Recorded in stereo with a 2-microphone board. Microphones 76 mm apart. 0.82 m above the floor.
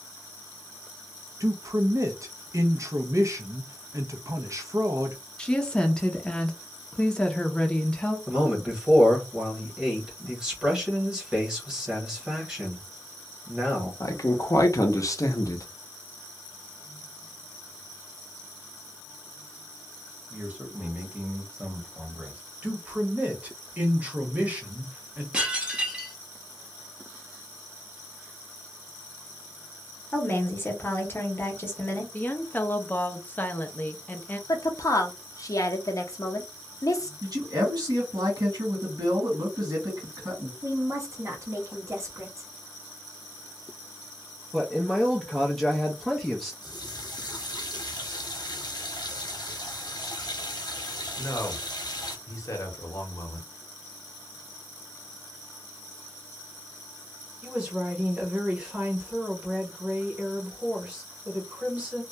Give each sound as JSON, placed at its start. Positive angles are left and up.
{"t": 1.4, "sound": "a man speaking", "side_deg": -45, "distance_m": 0.5}
{"t": 5.4, "sound": "a woman speaking", "side_deg": 10, "distance_m": 0.5}
{"t": 8.3, "sound": "a man speaking", "side_deg": -15, "distance_m": 1.3}
{"t": 14.0, "sound": "a man speaking", "side_deg": 50, "distance_m": 0.6}
{"t": 20.3, "sound": "a man speaking", "side_deg": -20, "distance_m": 1.0}
{"t": 22.6, "sound": "a man speaking", "side_deg": -20, "distance_m": 1.0}
{"t": 25.3, "sound": "dishes clattering", "side_deg": -15, "distance_m": 0.7}
{"t": 30.1, "sound": "a woman speaking", "side_deg": 30, "distance_m": 0.9}
{"t": 32.1, "sound": "a woman speaking", "side_deg": 25, "distance_m": 0.5}
{"t": 34.5, "sound": "a woman speaking", "side_deg": 50, "distance_m": 0.6}
{"t": 37.2, "sound": "a man speaking", "side_deg": -60, "distance_m": 1.6}
{"t": 40.6, "sound": "a woman speaking", "side_deg": -45, "distance_m": 0.9}
{"t": 44.5, "sound": "a man speaking", "side_deg": 5, "distance_m": 0.5}
{"t": 46.6, "sound": "a running tap", "side_deg": 80, "distance_m": 0.9}
{"t": 51.2, "sound": "a man speaking", "side_deg": 50, "distance_m": 0.9}
{"t": 57.4, "sound": "a woman speaking", "side_deg": -20, "distance_m": 1.2}